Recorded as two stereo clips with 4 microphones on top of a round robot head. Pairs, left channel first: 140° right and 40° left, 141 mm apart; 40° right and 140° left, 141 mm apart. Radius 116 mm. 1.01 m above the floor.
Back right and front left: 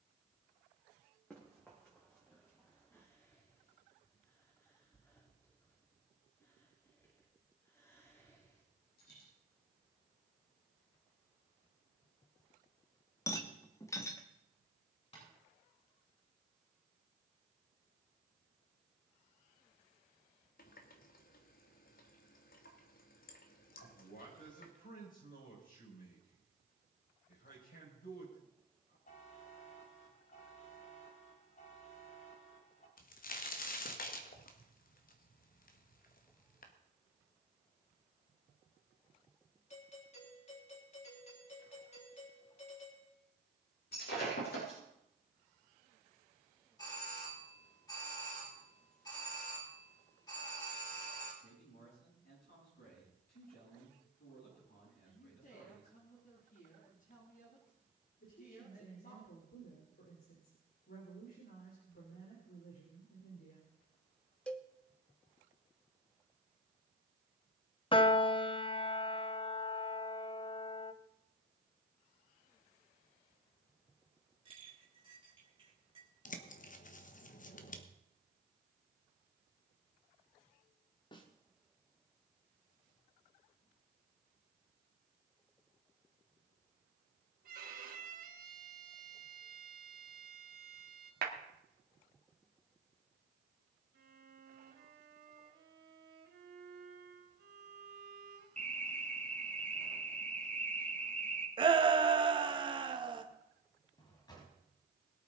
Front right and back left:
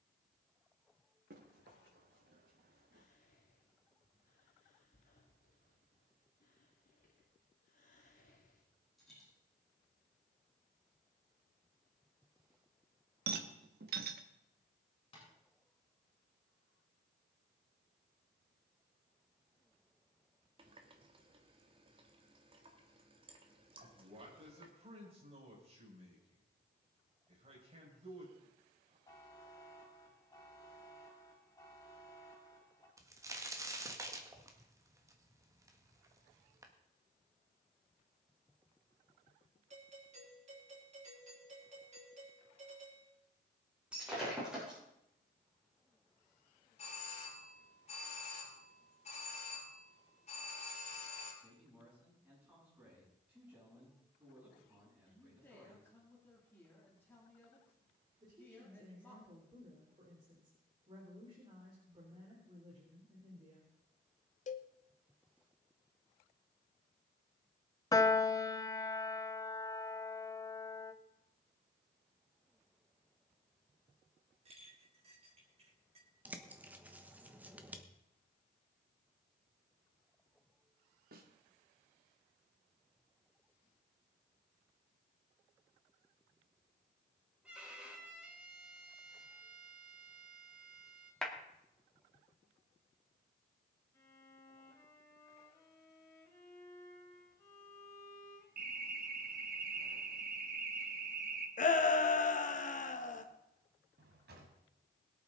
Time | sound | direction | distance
1.3 | running footsteps | 135° left | 4 m
2.9 | whispering | 70° right | 2.5 m
9.0 | a dropped coin | 125° right | 8 m
13.3 | a rattle | 150° left | 0.8 m
15.1 | tapping | 95° right | 8.5 m
20.6 | a running tap | 165° right | 1.2 m
23.8 | a man speaking | 170° right | 5.5 m
29.1 | a buzzer | 105° right | 1.6 m
33.0 | a crack | 150° right | 1.5 m
39.7 | a doorbell | straight behind | 4.5 m
43.9 | breaking glass | 135° right | 6.5 m
46.8 | a doorbell | 80° right | 5 m
51.4 | a man speaking | 140° right | 9.5 m
55.0 | a man speaking | 115° right | 2.5 m
58.2 | a woman speaking | 160° right | 3.5 m
64.5 | a cowbell | 60° right | 0.9 m
67.9 | a piano | 100° right | 0.8 m
74.5 | a clink | 95° left | 3.5 m
76.2 | a bird | 140° right | 1.2 m
81.1 | a snare drum | 160° left | 1.4 m
87.4 | a violin | 60° left | 3 m
91.2 | a clap | 45° left | 1.9 m
93.9 | a violin | 35° left | 2.5 m
98.6 | an alarm | 135° left | 2 m
101.6 | a shout | 15° right | 1.6 m
104.0 | a drawer | 155° left | 2 m